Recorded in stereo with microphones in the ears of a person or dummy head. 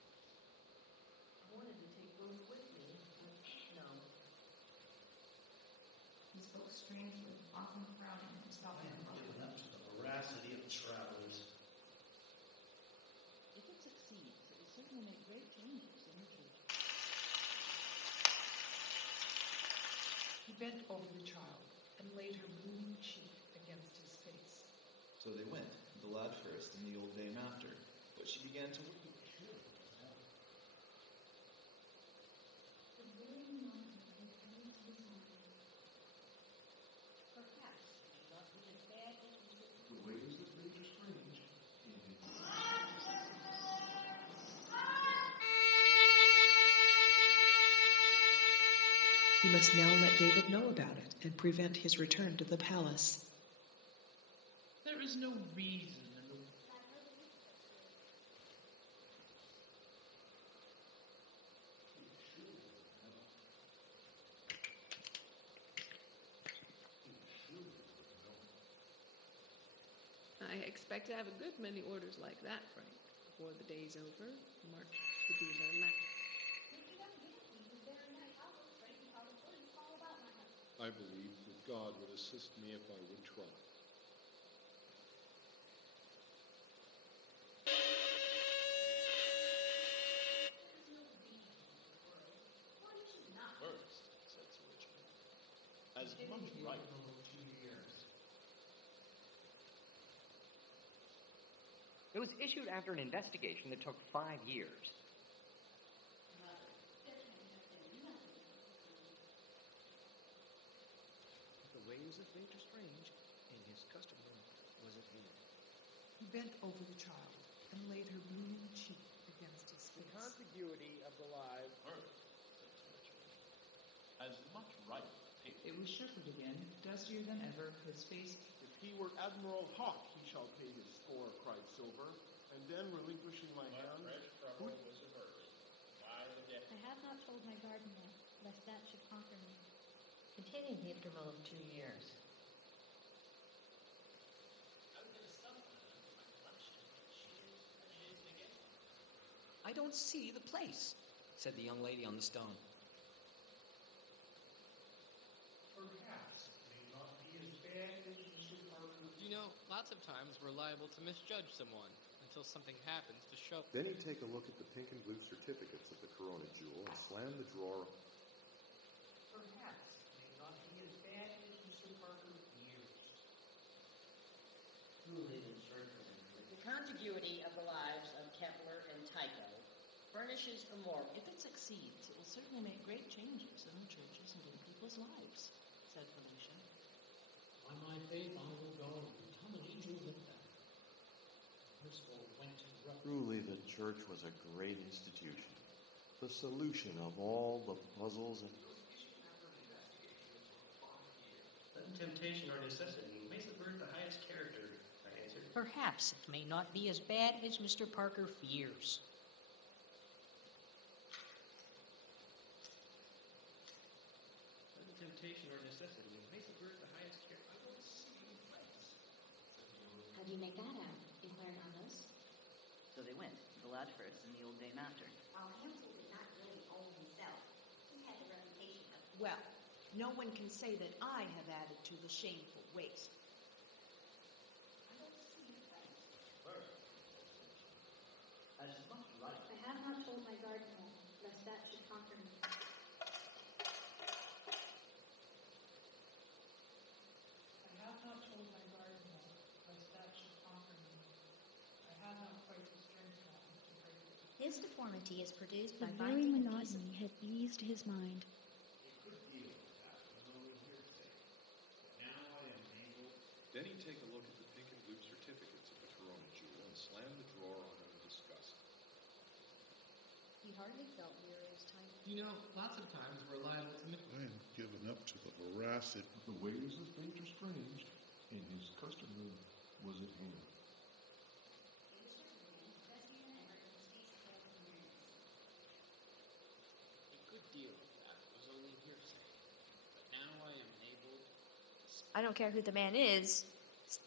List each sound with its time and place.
1.4 s a woman speaking: 50° left (ahead or behind), 3.5 m
3.4 s whispering: 80° left, 3.5 m
6.3 s a woman speaking: 50° left (ahead or behind), 7.5 m
8.7 s a man speaking: 45° left (ahead or behind), 7.5 m
13.6 s a woman speaking: 20° right (ahead or behind), 1.2 m
16.7 s frying: 55° left (ahead or behind), 1.3 m
20.5 s a woman speaking: 5° right (ahead or behind), 2 m
25.2 s a man speaking: 30° right (ahead or behind), 1.7 m
29.0 s a man speaking: 10° left (ahead or behind), 9.5 m
33.0 s a woman speaking: 15° left (ahead or behind), 5 m
37.4 s a man speaking: 15° left (ahead or behind), 2.5 m
39.8 s a man speaking: 25° left (ahead or behind), 8.5 m
42.2 s a shout: 45° left (ahead or behind), 8.5 m
45.4 s a violin: 70° left (ahead or behind), 1.1 m
49.4 s a woman speaking: 50° left (ahead or behind), 1.3 m
54.9 s a woman speaking: 50° right (ahead or behind), 1.3 m
56.6 s a woman speaking: 30° left (ahead or behind), 3.5 m
61.9 s a man speaking: 50° left (ahead or behind), 6 m
64.5 s a pop: 45° left (ahead or behind), 0.8 m
67.0 s a man speaking: 25° left (ahead or behind), 3 m
70.4 s a woman speaking: 5° left (ahead or behind), 0.9 m
74.9 s a phone ringing: 15° left (ahead or behind), 2.5 m
76.7 s a woman speaking: 5° left (ahead or behind), 7.5 m
80.8 s a man speaking: centre (ahead or behind), 1.3 m
87.7 s a violin: 40° left (ahead or behind), 0.6 m
90.6 s a woman speaking: 90° left, 4.5 m
93.6 s a man speaking: 25° left (ahead or behind), 1.3 m
96.0 s a woman speaking: 50° left (ahead or behind), 6 m
102.1 s a man speaking: 10° left (ahead or behind), 0.8 m
106.3 s a woman speaking: 25° left (ahead or behind), 8.5 m
111.6 s a man speaking: 55° left (ahead or behind), 1.1 m
116.2 s a woman speaking: 60° left (ahead or behind), 1.1 m
120.0 s a man speaking: 5° left (ahead or behind), 0.7 m
121.8 s a man speaking: 10° right (ahead or behind), 1.9 m
125.6 s a woman speaking: 60° left (ahead or behind), 1.2 m
128.6 s a man speaking: 50° left (ahead or behind), 1.5 m
133.7 s a man speaking: 25° right (ahead or behind), 2 m
136.7 s a woman speaking: 35° left (ahead or behind), 1.0 m
140.4 s a woman speaking: centre (ahead or behind), 2 m
144.9 s a man speaking: centre (ahead or behind), 8 m
149.6 s a man speaking: 75° left (ahead or behind), 1.0 m
155.8 s a man speaking: 15° left (ahead or behind), 8.5 m
159.2 s a man speaking: 65° left (ahead or behind), 0.7 m
163.7 s a man speaking: 20° right (ahead or behind), 0.9 m
166.9 s a camera shutter: 60° left (ahead or behind), 3 m
169.3 s a man speaking: 15° left (ahead or behind), 5 m
175.0 s a man speaking: 70° left (ahead or behind), 5 m
176.5 s a man speaking: 25° left (ahead or behind), 2.5 m
181.1 s a woman speaking: 80° left, 1.5 m
187.6 s a man speaking: 30° left (ahead or behind), 4.5 m
193.0 s a man speaking: 15° left (ahead or behind), 0.9 m
198.6 s a man speaking: 30° left (ahead or behind), 5 m
201.7 s a man speaking: 70° left (ahead or behind), 4.5 m
205.6 s a man speaking: 85° left, 0.8 m
211.1 s scissors: 55° left (ahead or behind), 6.5 m
214.8 s a man speaking: 55° left (ahead or behind), 1.6 m
217.5 s a man speaking: 70° left (ahead or behind), 7.5 m
220.1 s a woman speaking: 25° left (ahead or behind), 3.5 m
222.9 s a man speaking: centre (ahead or behind), 1.4 m
225.3 s a woman speaking: 60° left (ahead or behind), 4.5 m
229.1 s a woman speaking: 80° left, 1.6 m
234.9 s a man speaking: 25° left (ahead or behind), 8.5 m
236.4 s a man speaking: 10° left (ahead or behind), 3.5 m
239.5 s a woman speaking: 10° right (ahead or behind), 3.5 m
242.4 s a dropped coin: 20° left (ahead or behind), 1.5 m
247.6 s a woman speaking: 10° left (ahead or behind), 8.5 m
254.4 s a woman speaking: 65° left (ahead or behind), 1.5 m
255.8 s a woman speaking: 35° left (ahead or behind), 0.5 m
258.8 s a man speaking: 15° right (ahead or behind), 9.5 m
263.5 s a man speaking: 5° right (ahead or behind), 1.9 m
270.4 s a woman speaking: 25° left (ahead or behind), 1.8 m
272.1 s a man speaking: 45° right (ahead or behind), 1.5 m
274.1 s a man speaking: 35° right (ahead or behind), 0.7 m
276.1 s a man speaking: 35° right (ahead or behind), 1.2 m
281.9 s a woman speaking: 20° left (ahead or behind), 9 m
287.1 s a man speaking: 25° right (ahead or behind), 1.4 m
292.1 s a woman speaking: 65° left (ahead or behind), 0.6 m